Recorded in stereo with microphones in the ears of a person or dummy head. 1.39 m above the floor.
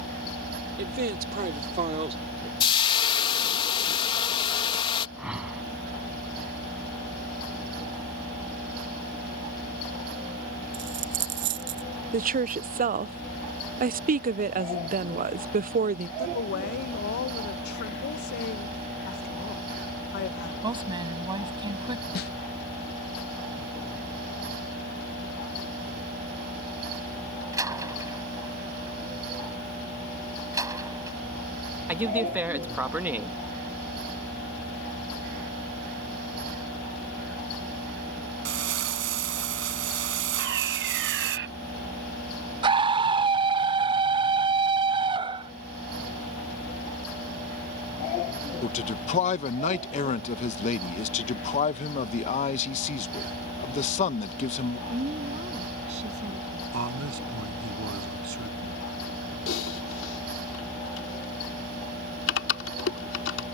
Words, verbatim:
Advanced private files. The church itself, I speak of it as it then was, before the... away, all with a tremble, saying, after all, I have had... Both man and wife came quickly. I give the affair its proper name. To deprive a knight-errant of his lady is to deprive him of the eyes he sees with, of the sun that gives him... On this point he was uncertain.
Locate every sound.
0.8 s a man speaking: 55° right (ahead or behind); by 2.5 s 20° right (ahead or behind)
2.6 s frying: 35° left (ahead or behind)
5.2 s a whoosh: 5° right (ahead or behind)
10.7 s a dropped coin: 65° right (ahead or behind)
12.1 s a woman speaking: 45° right (ahead or behind)
16.2 s a woman speaking: 55° left (ahead or behind)
20.6 s a woman speaking: 25° right (ahead or behind)
22.1 s a snare drum: 40° left (ahead or behind)
27.5 s a door slam: 15° right (ahead or behind)
31.9 s a man speaking: 10° right (ahead or behind)
38.5 s crumpling: 75° right (ahead or behind)
40.4 s a fire alarm: 65° right (ahead or behind)
42.6 s a scream: 25° right (ahead or behind)
48.6 s a man speaking: 45° left (ahead or behind)
54.9 s a woman speaking: 35° right (ahead or behind)
56.7 s a man speaking: 90° right
59.5 s typing on a keyboard: 80° left